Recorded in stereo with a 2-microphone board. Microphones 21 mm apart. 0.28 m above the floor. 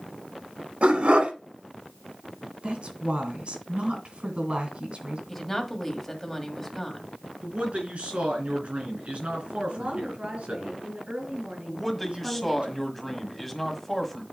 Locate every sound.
0.8 s a dog barking: 70° right (ahead or behind), 1.2 m
2.6 s a woman speaking: 60° right (ahead or behind), 2 m
5.3 s a woman speaking: 15° left (ahead or behind), 1.5 m
7.4 s a man speaking: 70° right (ahead or behind), 3.5 m
9.7 s a woman speaking: 60° right (ahead or behind), 4 m
11.7 s a man speaking: 10° left (ahead or behind), 1.4 m